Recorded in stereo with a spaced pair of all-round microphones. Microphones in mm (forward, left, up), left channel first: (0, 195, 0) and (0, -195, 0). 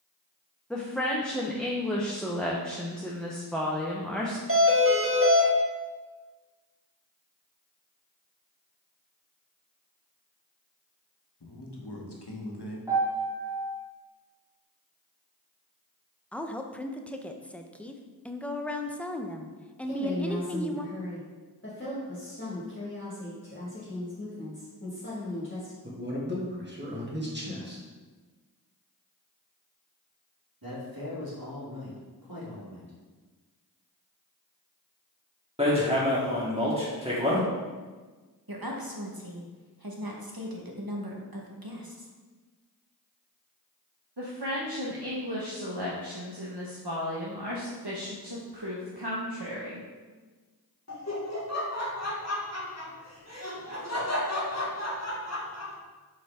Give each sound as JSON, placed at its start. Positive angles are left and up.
{"t": 0.7, "sound": "a woman speaking", "side_deg": 0, "distance_m": 0.7}
{"t": 4.5, "sound": "a doorbell", "side_deg": -35, "distance_m": 1.0}
{"t": 11.4, "sound": "a man speaking", "side_deg": 85, "distance_m": 1.2}
{"t": 12.9, "sound": "a piano", "side_deg": -10, "distance_m": 2.0}
{"t": 16.3, "sound": "a woman speaking", "side_deg": 5, "distance_m": 0.5}
{"t": 19.8, "sound": "a woman speaking", "side_deg": 30, "distance_m": 1.7}
{"t": 25.8, "sound": "a man speaking", "side_deg": -25, "distance_m": 1.7}
{"t": 30.6, "sound": "a man speaking", "side_deg": -60, "distance_m": 2.5}
{"t": 35.6, "sound": "hammering", "side_deg": -15, "distance_m": 1.4}
{"t": 38.5, "sound": "a woman speaking", "side_deg": -65, "distance_m": 1.1}
{"t": 44.2, "sound": "a woman speaking", "side_deg": -85, "distance_m": 1.0}
{"t": 50.9, "sound": "laughter", "side_deg": 40, "distance_m": 1.5}